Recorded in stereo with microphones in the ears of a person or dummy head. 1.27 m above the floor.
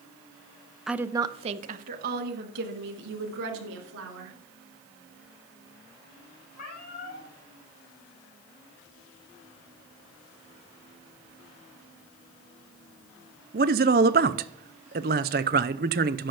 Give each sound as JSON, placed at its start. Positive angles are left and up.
{"t": 0.9, "sound": "a woman speaking", "side_deg": 0, "distance_m": 0.6}
{"t": 6.6, "sound": "a cat meowing", "side_deg": 50, "distance_m": 4.0}
{"t": 13.5, "sound": "a man speaking", "side_deg": -35, "distance_m": 0.6}